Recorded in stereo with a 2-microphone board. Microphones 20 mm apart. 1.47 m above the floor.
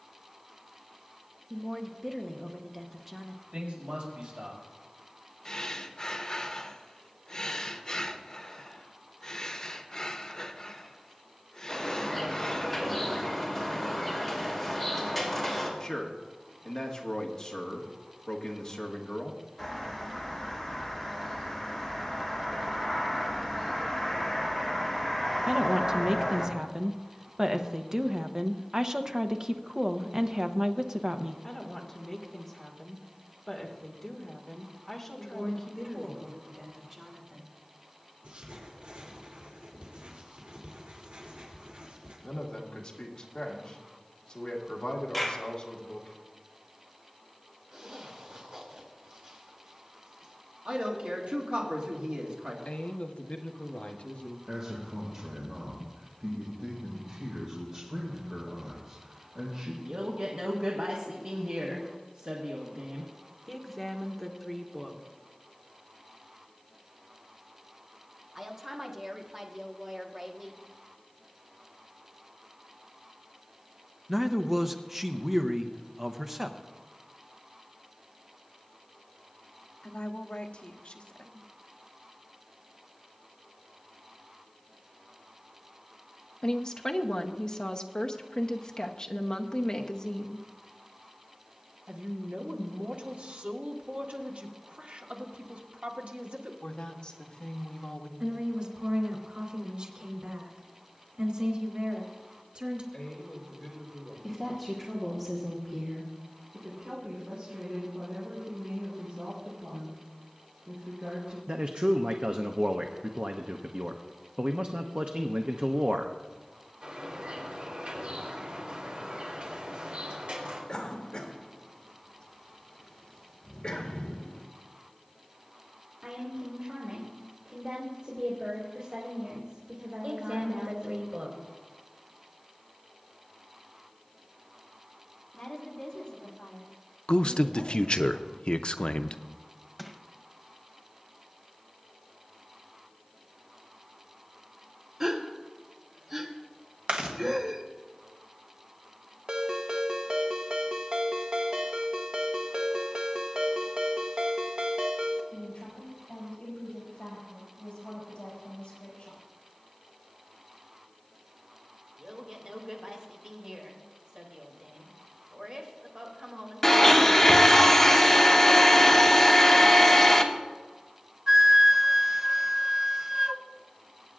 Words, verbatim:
He mourned bitterly over the death of Jonathan. Things must be stopped. Sure. And that's right, sir. Broke in the servant girl. I don't want to make things happen, but if they do happen, I shall try to keep cool and have my wits about me. I don't want to make things happen, but if they do happen, I shall try to keep cool over the death of Jonathan. None of them could speak Spanish, so we had provided ourselves with both. I don't care two coppers who he is, cried the aim of the biblical writers. As her thoughts ran on, the indignant tears would spring to her eyes, and she... You'll get no good by sleeping here, said the old dame. He examined the three books. I'll try my dare, replied the old lawyer gravely. Neither was she weary of herself. And I will write to you, she said. When he was twenty-one, he saw his first printed sketch in a monthly magazine. Have you no immortal soul, Porter, that you crush other people's property as if it were? That's the thing we've always... Henri was pouring out coffee when she came back, and Saint Hubert turned... If that's your trouble, says old Pierre, if it can't be frustrated, whatever we may have resolved upon with regard to... That is true, my cousin of Warwick, replied the Duke of York, but we must not plunge England into war. Condemned to be a bird for seven years because I examined the three books. That is the business of the fire. Ghost of the future, he exclaimed.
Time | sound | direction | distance
1.5 | a woman speaking | 10° right (ahead or behind) | 1.0 m
3.5 | a man speaking | 85° right | 6 m
5.5 | breathing | 35° left (ahead or behind) | 0.8 m
11.7 | a bird | centre (ahead or behind) | 2.5 m
15.8 | a man speaking | 25° left (ahead or behind) | 1.7 m
19.6 | a bird | 5° left (ahead or behind) | 3 m
25.5 | a woman speaking | 30° right (ahead or behind) | 0.8 m
31.4 | a woman speaking | 5° left (ahead or behind) | 1.9 m
35.2 | a woman speaking | 25° right (ahead or behind) | 2.5 m
38.2 | writing | 75° right (ahead or behind) | 5 m
42.2 | a man speaking | 35° left (ahead or behind) | 1.7 m
45.1 | a clap | centre (ahead or behind) | 1.7 m
47.7 | a zipper | 45° right (ahead or behind) | 3.5 m
50.6 | a man speaking | 80° right | 2 m
52.6 | a man speaking | 80° left | 1.0 m
54.5 | a man speaking | 45° right (ahead or behind) | 2 m
59.8 | a man speaking | 80° right | 1.5 m
63.5 | a woman speaking | 5° right (ahead or behind) | 1.3 m
68.3 | a woman speaking | 20° right (ahead or behind) | 1.3 m
74.1 | a man speaking | 15° right (ahead or behind) | 0.7 m
79.8 | a woman speaking | 60° left (ahead or behind) | 0.9 m
86.4 | a woman speaking | 30° left (ahead or behind) | 0.9 m
91.9 | a woman speaking | 80° right | 1.5 m
96.6 | a woman speaking | 40° left (ahead or behind) | 1.3 m
98.2 | a woman speaking | 50° right (ahead or behind) | 3 m
102.9 | a man speaking | 15° left (ahead or behind) | 4 m
104.2 | a woman speaking | 15° right (ahead or behind) | 1.5 m
106.5 | a woman speaking | 60° right (ahead or behind) | 4 m
111.5 | a man speaking | 55° right (ahead or behind) | 0.6 m
116.8 | a bird | 85° right | 3.5 m
120.7 | a cough | 35° left (ahead or behind) | 1.9 m
126.0 | a woman speaking | 70° right (ahead or behind) | 2.5 m
130.0 | a woman speaking | 65° right (ahead or behind) | 3 m
135.3 | a woman speaking | 35° left (ahead or behind) | 2.5 m
137.1 | a man speaking | 50° left (ahead or behind) | 0.5 m
139.8 | crushing | centre (ahead or behind) | 1.0 m
145.0 | a gasp | 25° right (ahead or behind) | 1.1 m
146.9 | chewing | 60° right (ahead or behind) | 2 m
149.3 | a ringtone | 45° right (ahead or behind) | 0.9 m
155.3 | a woman speaking | 50° left (ahead or behind) | 6 m
162.0 | a man speaking | 45° right (ahead or behind) | 2.5 m
166.6 | a blender | 15° left (ahead or behind) | 0.9 m
171.3 | a flute | 25° right (ahead or behind) | 0.7 m